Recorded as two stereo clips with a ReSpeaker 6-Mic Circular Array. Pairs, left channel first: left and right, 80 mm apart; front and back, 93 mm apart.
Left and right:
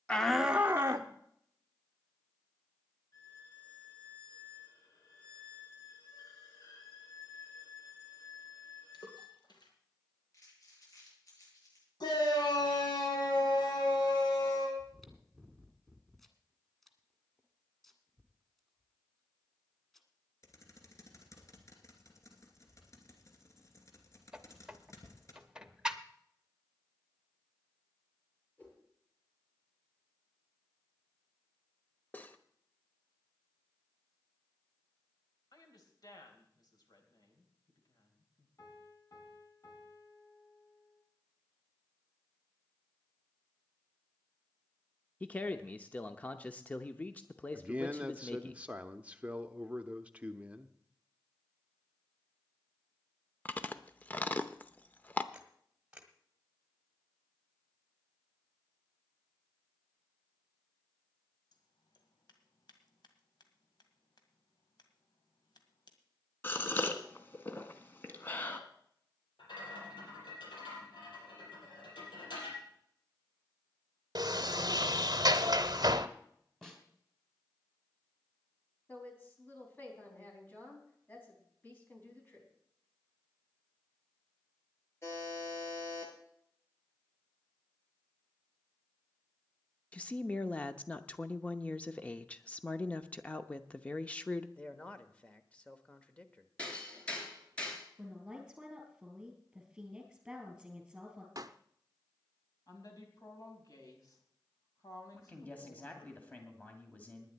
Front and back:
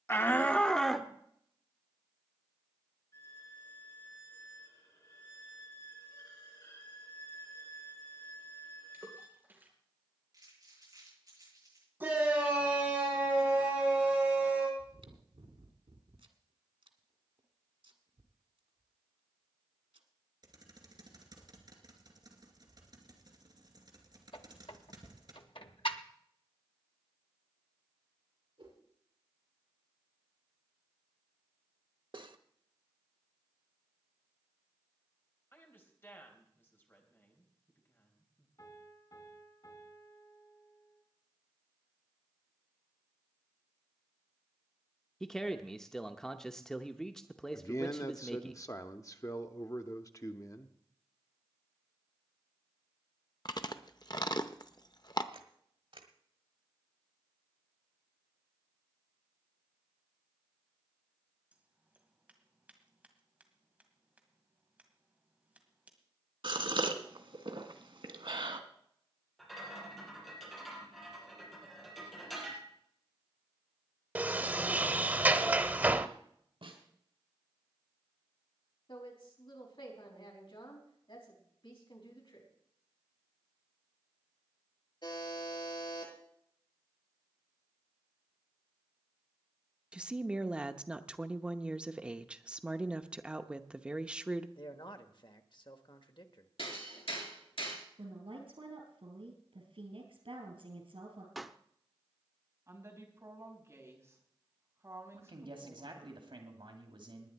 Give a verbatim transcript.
Ah! Gol! I understand, Missus Redmayne, he began. He carried me, still unconscious, till he reached the place Again, for which he was making. Again, that sudden silence fell over those two men. So it's little faith I'm having, John. That's a beast can do the trick. You see mere lads not twenty-one years of age, smart enough to outwit the very shrewd. They are not, in fact, self-contradictory. When the lights went up fully, the Phoenix, balancing itself on... Under the prolonged gaze, Harling's... I can guess exactly the frame of mind he was in.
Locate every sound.
0.1 s a shout: 30° left, 0.7 m; by 1.1 s 90° right, 0.9 m
3.1 s a violin: 50° left, 7 m
8.9 s a splash: 110° left, 2.5 m
10.3 s crumpling: 135° left, 9.5 m
12.0 s a shout: 110° left, 3 m
14.8 s chewing: 175° left, 1.6 m
20.4 s typing on a keyboard: 140° left, 2.5 m
24.3 s a squeak: 10° right, 0.8 m
28.6 s a whoosh: 160° left, 6.5 m
32.1 s cutlery clinking: 155° left, 0.9 m
35.5 s a woman speaking: 65° left, 3 m
38.6 s a piano: 45° left, 4 m
45.2 s a man speaking: 75° left, 0.7 m
47.5 s a man speaking: 25° right, 0.8 m
53.5 s chewing: 25° left, 0.7 m
55.3 s a camera shutter: 165° right, 1.4 m
61.5 s scissors: 105° left, 1.8 m
66.4 s a gasp: 155° left, 1.4 m
69.4 s a rattle: 90° left, 5.5 m
74.2 s a sliding door: 110° right, 0.7 m
76.6 s a snare drum: 175° left, 3 m
78.9 s a woman speaking: 25° left, 4 m
85.0 s a buzzer: 35° left, 9 m
89.9 s a woman speaking: 130° left, 0.7 m
94.6 s a man speaking: 20° left, 1.2 m
96.6 s hammering: 15° left, 3 m
98.0 s a woman speaking: 170° right, 3.5 m
101.3 s a pop: 90° right, 0.6 m
102.7 s a woman speaking: 125° left, 4 m
105.1 s a man speaking: 160° left, 2.5 m